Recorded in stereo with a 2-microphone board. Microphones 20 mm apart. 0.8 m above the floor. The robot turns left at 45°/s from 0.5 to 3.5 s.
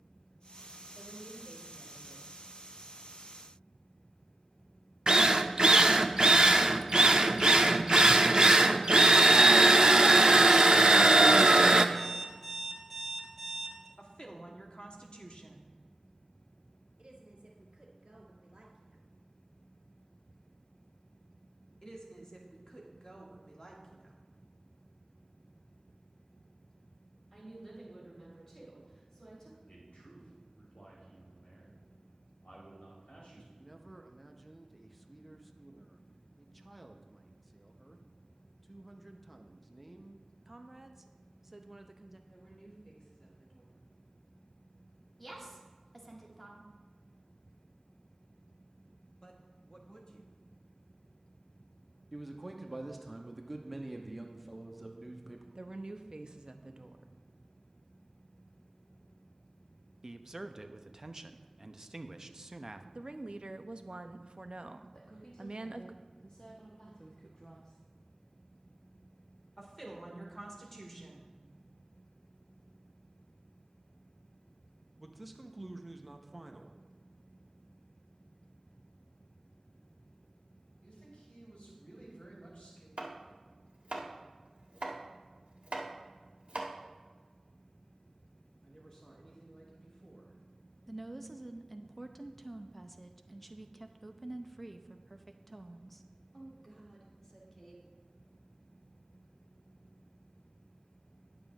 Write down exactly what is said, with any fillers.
Comrades, said one of the condemned. There were new faces at the door. Yes, assented Thom. But what would you? He was acquainted by this time with a good many of the young fellows of newspaper. There were new faces at the door. He observed it with attention and distinguished soon after. The ringleader was one Fourneau, a man of. A fiddle on your constitution. But this conclusion is not final. You think he was really very much scared? I never saw anything like it before. The nose is an important tone passage and should be kept open and free for perfect tones. Oh God, said Kate.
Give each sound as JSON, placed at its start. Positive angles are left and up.
{"t": 0.9, "sound": "a woman speaking", "azimuth_deg": -110, "distance_m": 2.5}
{"t": 5.1, "sound": "a drill", "side_deg": -55, "distance_m": 0.5}
{"t": 11.9, "sound": "an alarm clock", "side_deg": 10, "distance_m": 2.5}
{"t": 14.0, "sound": "a woman speaking", "side_deg": 65, "distance_m": 1.4}
{"t": 17.0, "sound": "a woman speaking", "side_deg": -50, "distance_m": 2.5}
{"t": 21.8, "sound": "a woman speaking", "side_deg": 45, "distance_m": 2.0}
{"t": 27.3, "sound": "a woman speaking", "side_deg": 30, "distance_m": 4.5}
{"t": 29.7, "sound": "a man speaking", "side_deg": 80, "distance_m": 5.0}
{"t": 33.5, "sound": "a man speaking", "side_deg": 10, "distance_m": 0.8}
{"t": 40.5, "sound": "a woman speaking", "side_deg": -10, "distance_m": 0.6}
{"t": 42.3, "sound": "a woman speaking", "side_deg": 45, "distance_m": 3.0}
{"t": 45.2, "sound": "a woman speaking", "side_deg": 20, "distance_m": 2.0}
{"t": 49.2, "sound": "a man speaking", "side_deg": 40, "distance_m": 1.0}
{"t": 52.1, "sound": "a man speaking", "side_deg": 5, "distance_m": 0.8}
{"t": 55.5, "sound": "a woman speaking", "side_deg": -40, "distance_m": 0.8}
{"t": 60.0, "sound": "a man speaking", "side_deg": -30, "distance_m": 0.6}
{"t": 63.0, "sound": "a woman speaking", "side_deg": -45, "distance_m": 0.6}
{"t": 64.9, "sound": "a woman speaking", "side_deg": 60, "distance_m": 1.2}
{"t": 69.6, "sound": "a woman speaking", "side_deg": 25, "distance_m": 2.0}
{"t": 75.0, "sound": "a man speaking", "side_deg": 0, "distance_m": 0.8}
{"t": 80.8, "sound": "a man speaking", "side_deg": 80, "distance_m": 4.5}
{"t": 83.0, "sound": "chopping", "side_deg": -85, "distance_m": 1.7}
{"t": 88.6, "sound": "a man speaking", "side_deg": 45, "distance_m": 1.2}
{"t": 90.9, "sound": "a woman speaking", "side_deg": 15, "distance_m": 0.5}
{"t": 96.3, "sound": "a woman speaking", "side_deg": 35, "distance_m": 2.5}